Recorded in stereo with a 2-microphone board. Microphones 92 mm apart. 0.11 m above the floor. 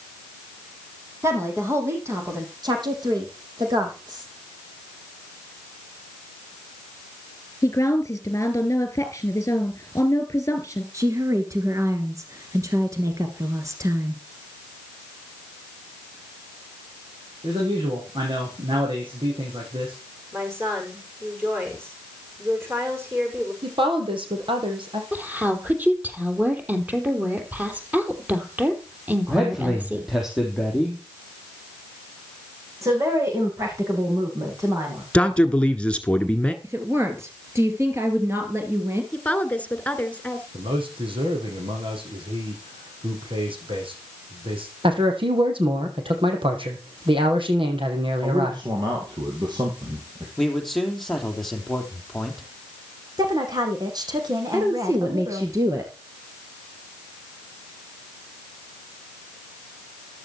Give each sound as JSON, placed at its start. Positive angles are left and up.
{"t": 1.2, "sound": "a woman speaking", "side_deg": -30, "distance_m": 5.0}
{"t": 2.6, "sound": "a woman speaking", "side_deg": -50, "distance_m": 4.5}
{"t": 7.6, "sound": "a woman speaking", "side_deg": 30, "distance_m": 2.5}
{"t": 10.9, "sound": "a woman speaking", "side_deg": -35, "distance_m": 1.7}
{"t": 17.4, "sound": "a man speaking", "side_deg": -75, "distance_m": 5.5}
{"t": 20.3, "sound": "a woman speaking", "side_deg": -30, "distance_m": 7.0}
{"t": 23.6, "sound": "a woman speaking", "side_deg": -70, "distance_m": 4.0}
{"t": 25.1, "sound": "a woman speaking", "side_deg": -20, "distance_m": 3.0}
{"t": 29.3, "sound": "a man speaking", "side_deg": -5, "distance_m": 4.0}
{"t": 32.8, "sound": "a woman speaking", "side_deg": -35, "distance_m": 8.5}
{"t": 35.1, "sound": "a man speaking", "side_deg": 15, "distance_m": 1.2}
{"t": 36.6, "sound": "a woman speaking", "side_deg": -30, "distance_m": 2.5}
{"t": 39.1, "sound": "a woman speaking", "side_deg": 15, "distance_m": 1.9}
{"t": 40.5, "sound": "a man speaking", "side_deg": -75, "distance_m": 5.5}
{"t": 44.8, "sound": "a man speaking", "side_deg": -75, "distance_m": 3.5}
{"t": 48.2, "sound": "a man speaking", "side_deg": -55, "distance_m": 3.0}
{"t": 50.4, "sound": "a man speaking", "side_deg": 0, "distance_m": 3.0}
{"t": 53.2, "sound": "a woman speaking", "side_deg": -50, "distance_m": 4.0}
{"t": 54.5, "sound": "a woman speaking", "side_deg": -40, "distance_m": 1.9}